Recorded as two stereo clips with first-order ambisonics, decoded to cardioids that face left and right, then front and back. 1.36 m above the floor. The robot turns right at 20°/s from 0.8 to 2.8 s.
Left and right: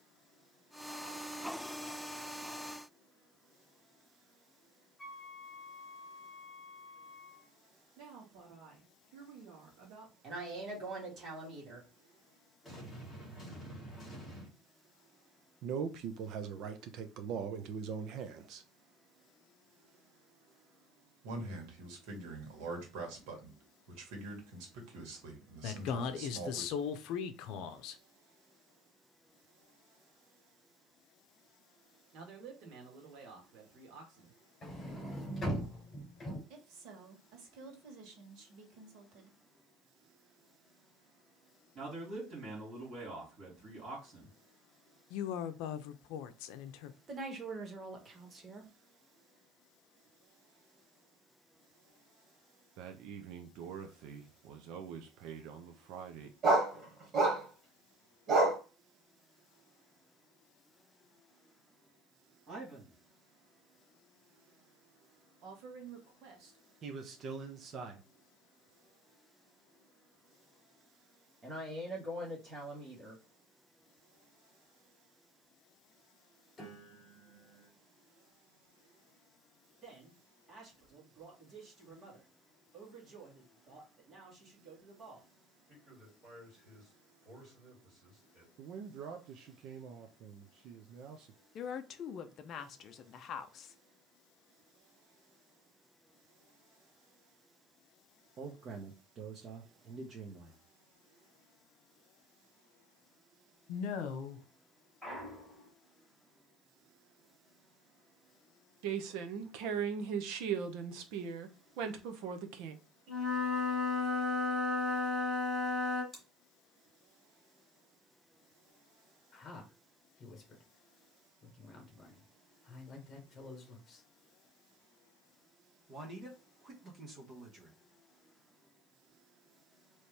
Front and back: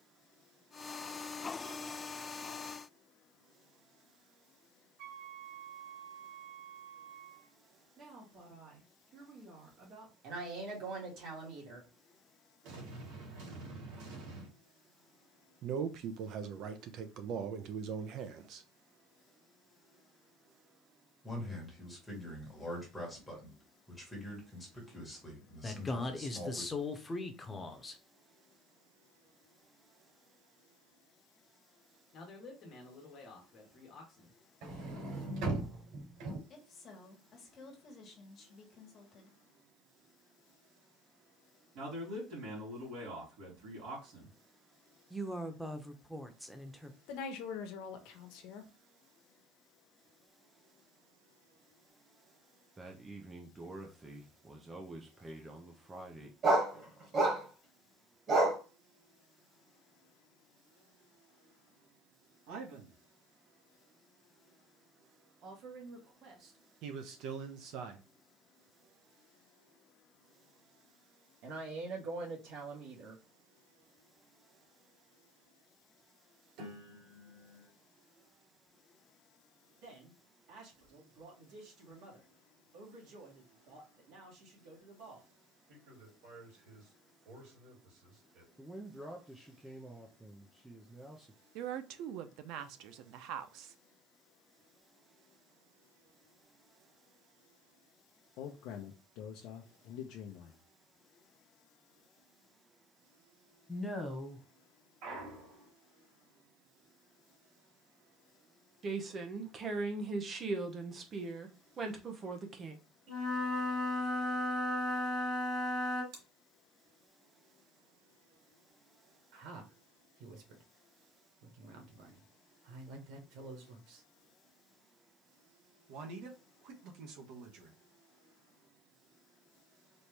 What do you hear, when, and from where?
5.0 s a flute: 165° left, 0.7 m
8.0 s a woman speaking: 120° right, 1.6 m
10.2 s a woman speaking: 150° right, 2.5 m
12.6 s an explosion: straight behind, 2.5 m
15.6 s a man speaking: 135° right, 0.7 m
21.2 s a man speaking: 85° right, 1.9 m
25.6 s a man speaking: 75° left, 0.7 m
32.1 s a man speaking: 55° right, 1.4 m
34.6 s a sliding door: 155° left, 2.5 m
36.5 s a woman speaking: 60° right, 1.8 m
41.8 s a man speaking: 150° right, 3 m
45.1 s a woman speaking: 90° left, 0.6 m
47.1 s a woman speaking: 20° right, 1.1 m
52.8 s a man speaking: 105° right, 0.6 m
56.4 s a dog barking: 135° right, 1.5 m
62.5 s a man speaking: 160° right, 2.5 m
65.4 s a woman speaking: 130° right, 1.6 m
66.8 s a man speaking: 150° right, 0.7 m
71.4 s a woman speaking: 165° right, 1.5 m
76.6 s a piano: 170° left, 2.0 m
79.8 s a man speaking: 150° right, 2.5 m
85.7 s a man speaking: 155° right, 3 m
88.6 s a man speaking: 100° right, 0.5 m
91.5 s a woman speaking: 145° left, 0.6 m
98.4 s a man speaking: 30° right, 0.8 m
103.7 s a woman speaking: 90° left, 0.8 m
105.0 s a clunk: 175° right, 2.5 m
108.8 s a woman speaking: 115° right, 0.9 m
113.1 s a flute: 135° right, 1.9 m
116.1 s chewing: 165° left, 2.5 m
119.3 s a man speaking: 160° left, 1.5 m
125.9 s a man speaking: 150° right, 1.2 m